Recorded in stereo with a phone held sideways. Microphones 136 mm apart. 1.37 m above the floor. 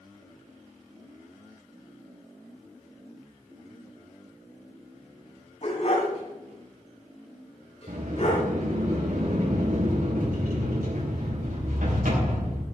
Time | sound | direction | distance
5.6 | a dog barking | 55° left (ahead or behind) | 4.5 m
7.9 | a sliding door | 80° right | 4.5 m